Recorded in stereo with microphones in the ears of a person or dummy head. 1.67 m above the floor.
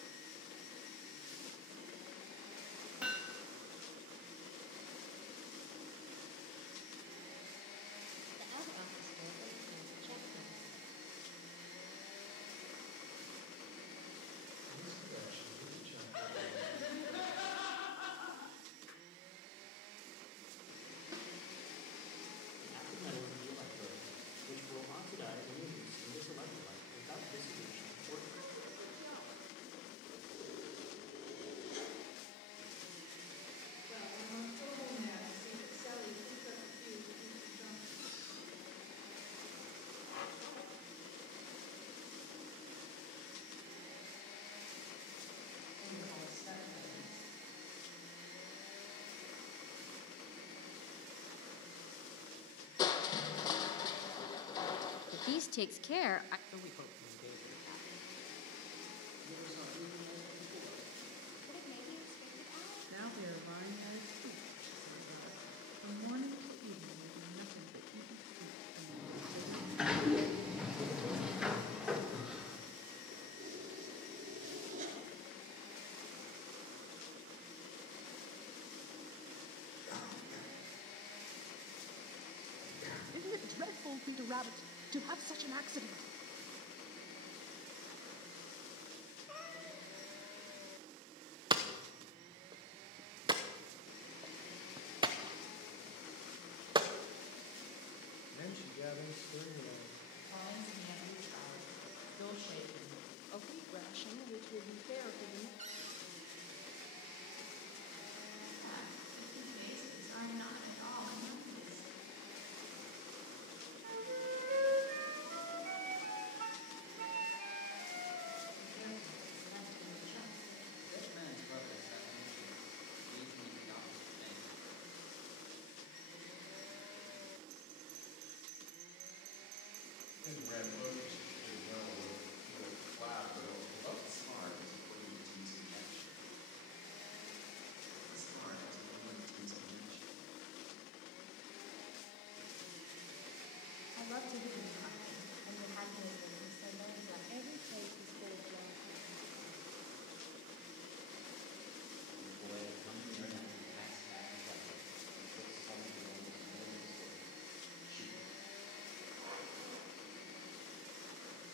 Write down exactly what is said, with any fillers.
Which will oxidize and reduce in this electrolyte without dissolution or well, I'm on total now. I see that Sally picks up a few pieces of junk. And all stuff. These takes care. I, oh, we hope one day for that. Never saw anything like that before. Could it maybe have figured out? Now we are lying at its feet. From morning to evening, we do nothing but eat and sleep. Isn't it dreadful, Peter Rabbit, to have such an accident? And she gathers steering wheel. Paul's hand is out, still shaking. A wheat ration, which will be fair for the next. These faces are not at all harmless. And Brad Williams did well with, with flat, but about smart as a pretty decent connection. Smart as a pretty decent connection. I love to hear you talking, and you have me with me, so knowing that every place is full of love. Boy, I come here and I can pass that and like it. And put something on this morning's story. Shoot.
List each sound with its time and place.
3.0 s hammering: 5° right (ahead or behind), 2 m
8.3 s a woman speaking: 35° right (ahead or behind), 1.8 m
14.7 s a man speaking: 40° right (ahead or behind), 3 m
16.1 s laughter: 75° left (ahead or behind), 0.5 m
21.1 s a snare drum: 20° right (ahead or behind), 2 m
22.6 s a man speaking: 15° left (ahead or behind), 4 m
28.4 s a woman speaking: 75° right (ahead or behind), 1.3 m
30.0 s keys jangling: 60° left (ahead or behind), 9 m
33.9 s a woman speaking: 25° left (ahead or behind), 8 m
38.0 s a cupboard door: 20° left (ahead or behind), 7.5 m
40.1 s a squeak: 60° left (ahead or behind), 1.1 m
45.8 s a woman speaking: 25° left (ahead or behind), 6 m
52.8 s crushing: 25° left (ahead or behind), 1.2 m
55.1 s a woman speaking: 65° left (ahead or behind), 0.5 m
56.5 s a man speaking: 65° left (ahead or behind), 1.0 m
59.2 s a man speaking: 30° right (ahead or behind), 3 m
61.5 s a woman speaking: 30° left (ahead or behind), 3.5 m
62.9 s a woman speaking: 70° right (ahead or behind), 0.9 m
68.9 s a sliding door: 5° right (ahead or behind), 1.4 m
73.1 s keys jangling: 50° right (ahead or behind), 2.5 m
79.9 s a cough: 55° left (ahead or behind), 7 m
83.1 s a man speaking: 25° right (ahead or behind), 0.6 m
89.3 s a cat meowing: centre (ahead or behind), 4 m
91.5 s hammering: 25° right (ahead or behind), 1.0 m
98.3 s a man speaking: 60° left (ahead or behind), 1.7 m
100.3 s a woman speaking: 65° left (ahead or behind), 2.5 m
103.3 s a woman speaking: 40° left (ahead or behind), 1.5 m
105.6 s a cupboard door: 40° right (ahead or behind), 1.2 m
108.4 s a woman speaking: 80° right, 3.5 m
113.8 s a flute: 50° right (ahead or behind), 2.5 m
118.6 s a woman speaking: 75° left (ahead or behind), 6.5 m
120.8 s a man speaking: 80° left, 3.5 m
127.5 s a bell: 75° right (ahead or behind), 4 m
130.2 s a man speaking: 35° left (ahead or behind), 10 m
134.0 s a man speaking: 55° left (ahead or behind), 4.5 m
138.1 s a man speaking: 80° right, 4 m
144.0 s a woman speaking: 75° left (ahead or behind), 3 m
147.3 s a woman speaking: 45° right (ahead or behind), 0.9 m
152.2 s a man speaking: 20° left (ahead or behind), 4 m
159.2 s a squeak: 30° right (ahead or behind), 3 m